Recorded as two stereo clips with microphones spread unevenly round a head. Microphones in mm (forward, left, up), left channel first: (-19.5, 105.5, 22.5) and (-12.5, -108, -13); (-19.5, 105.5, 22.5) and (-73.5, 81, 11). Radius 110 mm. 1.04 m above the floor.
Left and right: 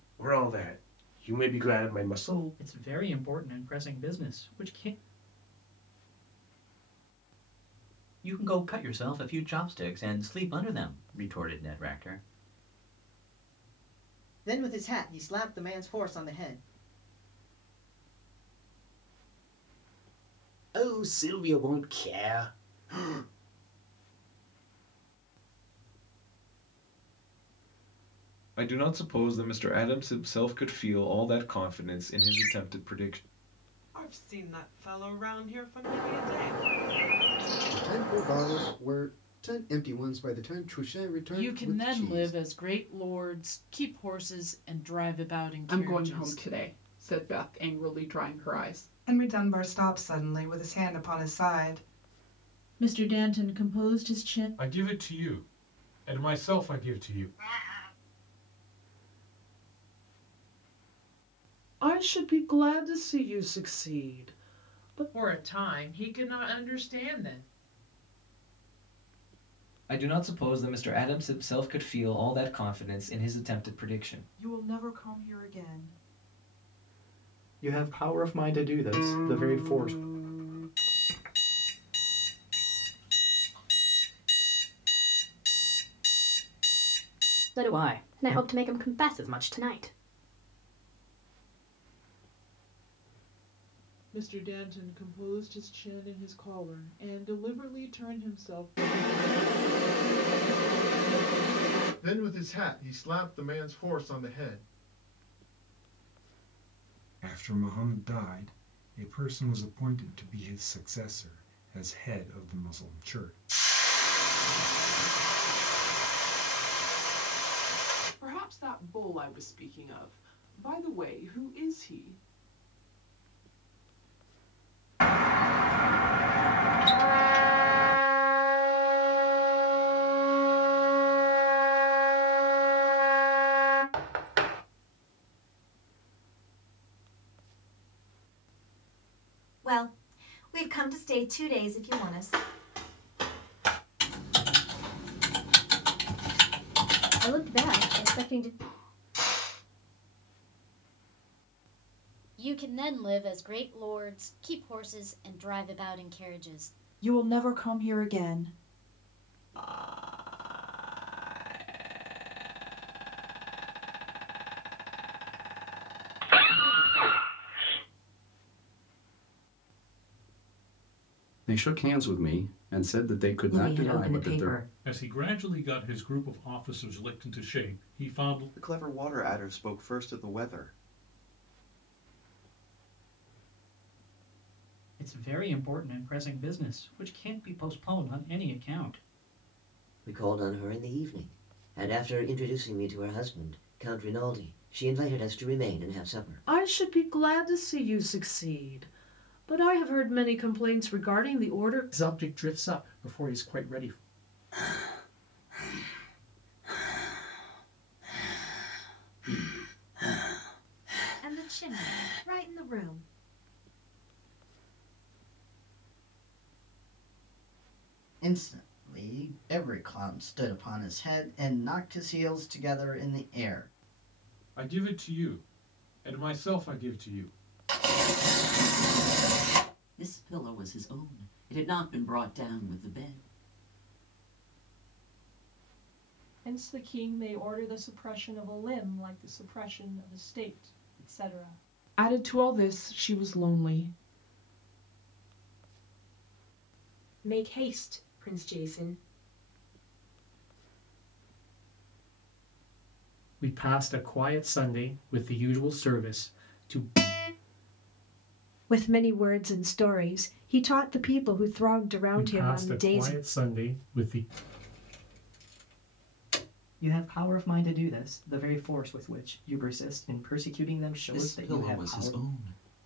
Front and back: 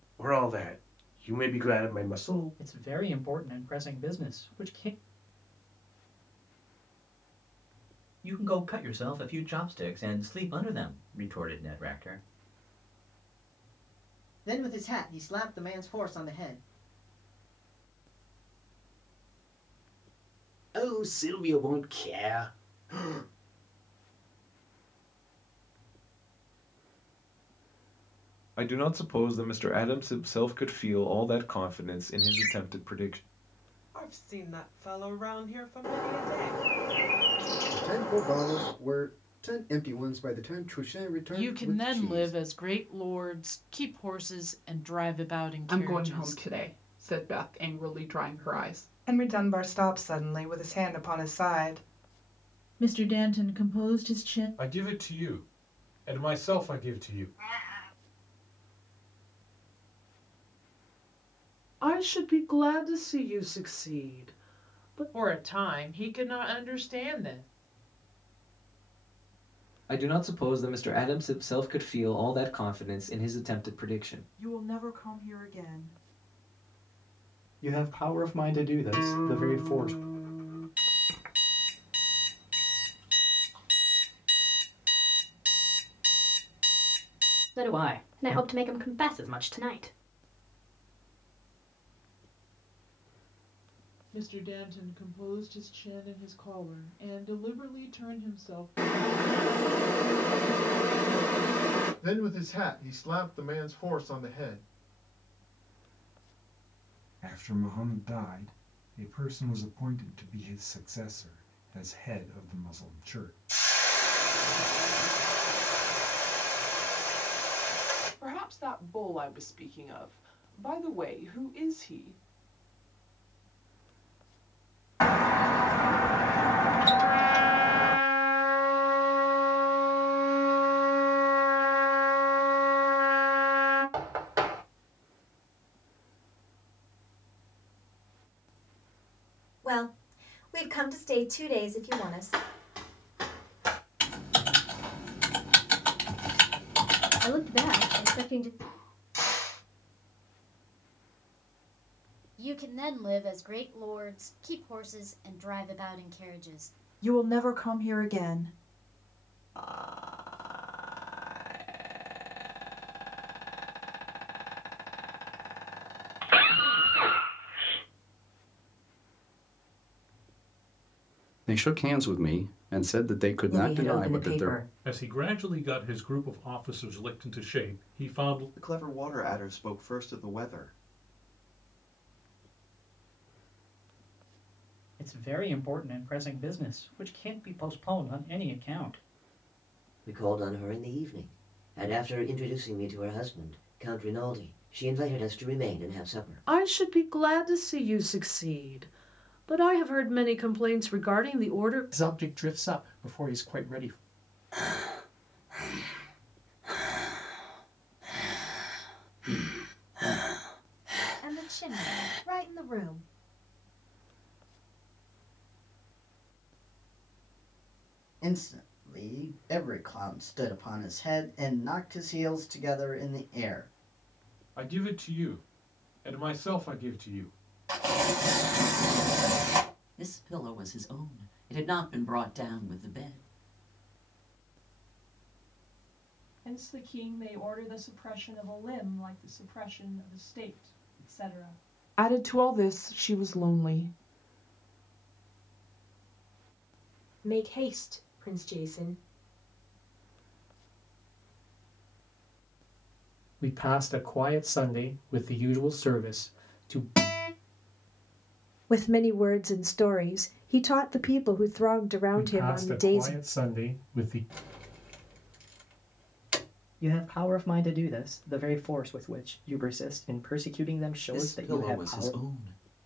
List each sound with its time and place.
0.2 s a man speaking: 130° left, 1.1 m; by 2.5 s 15° right, 1.0 m
2.6 s a man speaking: 45° left, 0.9 m
8.2 s a man speaking: 160° right, 0.7 m
14.5 s a man speaking: 15° left, 0.7 m
20.7 s a man speaking: 90° right, 0.7 m
22.9 s a gasp: 15° left, 1.1 m
28.6 s a man speaking: 70° left, 0.6 m
32.2 s a ringtone: 10° left, 0.9 m
33.9 s a woman speaking: 65° left, 1.3 m
35.8 s a bird: 65° left, 1.2 m
37.7 s a man speaking: 85° left, 1.4 m
41.3 s a woman speaking: 110° left, 0.6 m
45.7 s a woman speaking: 145° left, 0.7 m
49.1 s a woman speaking: 100° left, 1.2 m
52.8 s a woman speaking: 70° left, 0.7 m
54.6 s a man speaking: 65° left, 1.4 m
57.4 s a cat meowing: 70° left, 1.7 m
61.8 s a woman speaking: 90° right, 0.7 m
65.1 s a woman speaking: 135° left, 1.1 m
69.9 s a man speaking: 35° left, 1.1 m
74.4 s a woman speaking: 75° left, 1.5 m
77.6 s a man speaking: 5° left, 0.7 m
78.9 s a guitar: 70° left, 1.2 m
80.8 s an alarm clock: 130° left, 0.7 m
87.6 s a woman speaking: 135° right, 0.6 m
94.1 s a woman speaking: 15° left, 0.8 m
98.8 s boiling: 60° left, 0.7 m
102.0 s a man speaking: 45° left, 1.0 m
107.2 s a man speaking: 110° right, 0.8 m
113.5 s frying: 70° left, 1.3 m
118.2 s a woman speaking: 110° left, 1.3 m
125.0 s a doorbell: 35° left, 1.2 m
127.0 s a trumpet: 50° right, 0.5 m
133.9 s knocking: 115° right, 0.5 m
139.6 s a woman speaking: 70° left, 1.4 m
141.9 s footsteps: 85° left, 1.0 m; by 143.8 s 125° right, 1.1 m
144.0 s typing on a keyboard: 90° left, 1.2 m
147.2 s a woman speaking: 10° left, 0.6 m
148.6 s a crack: 75° left, 1.4 m
152.4 s a woman speaking: 150° right, 0.5 m
157.0 s a woman speaking: 25° left, 0.6 m
159.6 s a rattle: 60° left, 0.9 m
166.2 s a scream: 150° right, 0.6 m
171.5 s a man speaking: 120° left, 0.6 m
173.5 s a woman speaking: 75° left, 1.2 m
174.8 s a man speaking: 135° left, 1.2 m
178.6 s a man speaking: 10° left, 0.7 m
185.0 s a man speaking: 80° left, 1.2 m
190.1 s a man speaking: 70° right, 0.7 m
196.5 s a woman speaking: 145° left, 0.6 m
201.9 s a man speaking: 125° left, 1.3 m
204.5 s a gasp: 130° left, 0.5 m
211.2 s a woman speaking: 50° left, 0.9 m
218.2 s a man speaking: 60° left, 1.5 m
224.6 s a man speaking: 90° left, 0.9 m
227.7 s tearing paper: 110° right, 0.8 m
230.0 s a woman speaking: 115° left, 1.1 m
236.4 s a woman speaking: 25° right, 0.9 m
242.0 s a woman speaking: 60° left, 0.5 m
247.2 s a woman speaking: 45° left, 1.0 m
253.4 s a man speaking: 50° left, 0.8 m
257.0 s a guitar: 70° left, 1.1 m
258.7 s a woman speaking: 70° left, 0.6 m
262.1 s a man speaking: 70° left, 1.5 m
264.3 s keys jangling: 130° left, 1.1 m
266.8 s a man speaking: 100° left, 0.7 m
271.1 s a woman speaking: 75° left, 1.1 m